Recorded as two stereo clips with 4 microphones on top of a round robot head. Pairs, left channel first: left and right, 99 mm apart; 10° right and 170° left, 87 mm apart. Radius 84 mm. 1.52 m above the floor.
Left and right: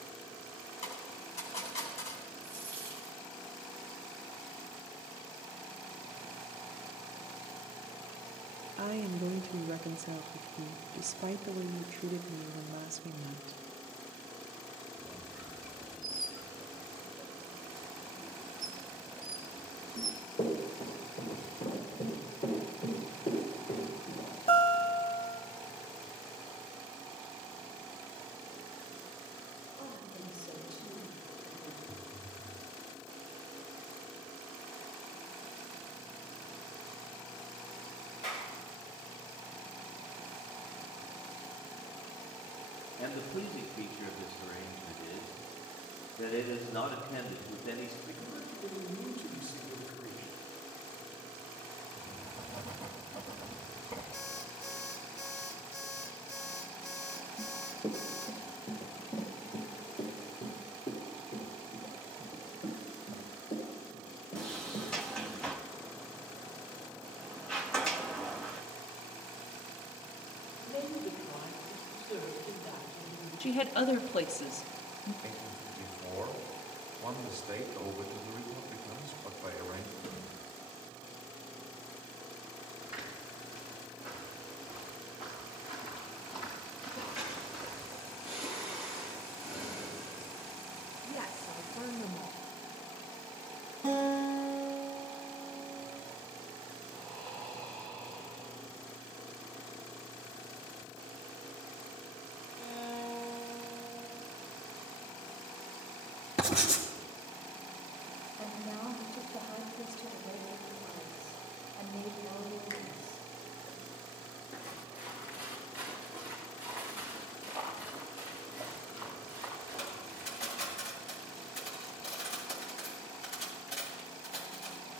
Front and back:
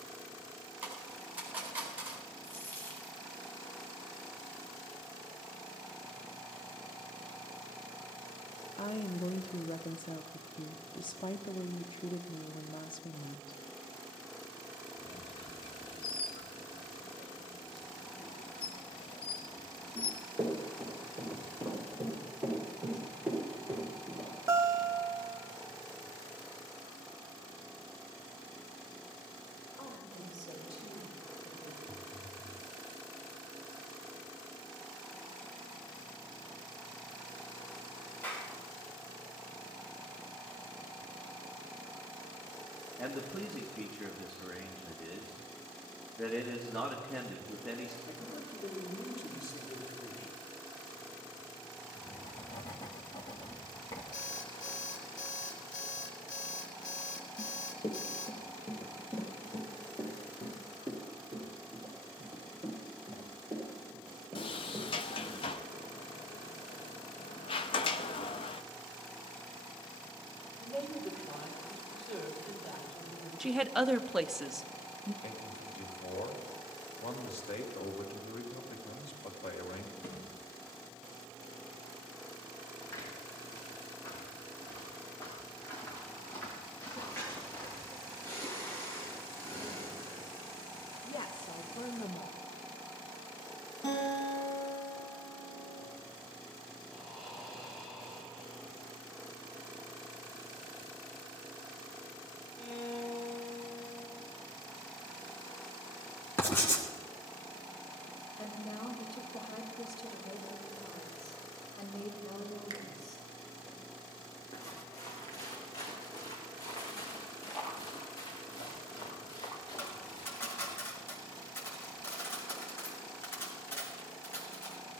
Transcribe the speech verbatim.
I am going to be reconciled with you, despite the way you treated me when last we met. And the pleasing feature of this arrangement is that it is not attended with any She had other places. In eighteen fifty-four, won the state over to the Republicans, but by arrangement. Yes, I'll burn them all. And now he took the high priesthood away from the gods and made now their peace.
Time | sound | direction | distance
0.8 | a dropped coin | 100° left | 3.5 m
2.4 | a dropped coin | 30° left | 0.8 m
8.8 | a woman speaking | 60° right | 0.5 m
15.0 | a squeak | straight ahead | 0.7 m
19.9 | running footsteps | 90° left | 5 m
24.5 | a guitar | 115° left | 1.9 m
29.8 | a woman speaking | 40° left | 7.5 m
31.9 | a phone buzzing | 15° left | 2 m
38.2 | a clap | 60° left | 5 m
43.0 | a man speaking | 80° left | 1.6 m
48.0 | a man speaking | 35° left | 6.5 m
52.0 | writing | 30° left | 2 m
54.1 | an alarm clock | 20° left | 1.3 m
57.4 | running footsteps | 10° left | 3 m
64.3 | a sliding door | 5° left | 0.6 m
70.6 | a woman speaking | 75° left | 4.5 m
73.4 | a woman speaking | 85° left | 0.8 m
75.2 | a man speaking | 20° right | 2.5 m
80.0 | a thud | 50° left | 6.5 m
82.8 | footsteps | 50° left | 7 m
86.8 | breathing | 50° left | 8.5 m
91.0 | a woman speaking | 25° left | 1.2 m
93.8 | a guitar | 25° left | 8 m
96.9 | breathing | 80° left | 3.5 m
102.6 | a violin | 70° left | 7.5 m
106.4 | writing | 50° left | 2.5 m
108.4 | a woman speaking | 30° left | 6.5 m
112.7 | a finger snap | 130° left | 2 m
114.5 | footsteps | 45° left | 4 m
119.8 | a dropped coin | 55° left | 4.5 m